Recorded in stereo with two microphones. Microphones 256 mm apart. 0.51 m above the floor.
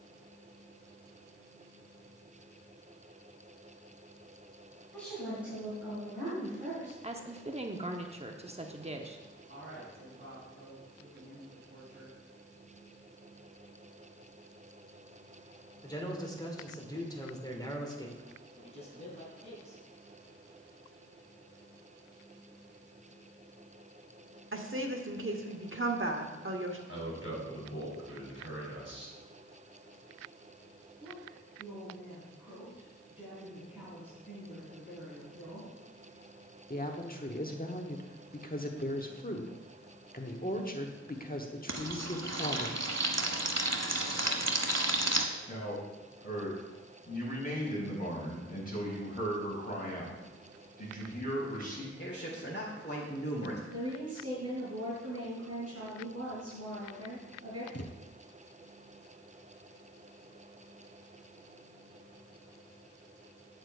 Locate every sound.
4.9 s a woman speaking: 5° left (ahead or behind), 3 m; by 6.9 s 30° right (ahead or behind), 4 m
7.0 s a woman speaking: 25° right (ahead or behind), 0.7 m
9.5 s a woman speaking: 40° right (ahead or behind), 4 m
15.8 s a man speaking: 15° left (ahead or behind), 1.7 m
18.5 s a man speaking: 25° left (ahead or behind), 4.5 m
24.5 s a woman speaking: 50° right (ahead or behind), 1.2 m
26.9 s a man speaking: 55° left (ahead or behind), 3.5 m
31.0 s a woman speaking: 5° right (ahead or behind), 4 m
36.7 s a woman speaking: 35° left (ahead or behind), 1.1 m
41.7 s frying: 80° right, 1.0 m
45.5 s a man speaking: 35° left (ahead or behind), 4 m
52.0 s a man speaking: 45° left (ahead or behind), 1.8 m
53.7 s a woman speaking: 65° right (ahead or behind), 5 m
57.7 s a thud: 70° left (ahead or behind), 1.0 m